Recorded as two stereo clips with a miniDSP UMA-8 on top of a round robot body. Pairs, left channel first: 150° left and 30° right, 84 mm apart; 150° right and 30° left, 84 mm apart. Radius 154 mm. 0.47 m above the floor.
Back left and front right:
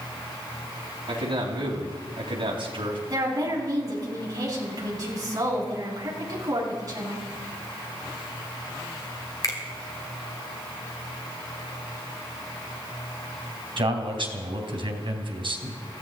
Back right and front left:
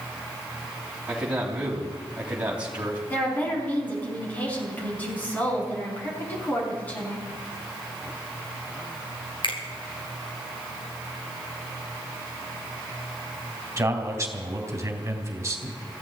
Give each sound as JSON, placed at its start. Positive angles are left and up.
{"t": 1.1, "sound": "a man speaking", "azimuth_deg": -50, "distance_m": 4.5}
{"t": 3.1, "sound": "a woman speaking", "azimuth_deg": -80, "distance_m": 5.5}
{"t": 9.4, "sound": "a finger snap", "azimuth_deg": -165, "distance_m": 3.0}
{"t": 13.8, "sound": "a man speaking", "azimuth_deg": -25, "distance_m": 3.5}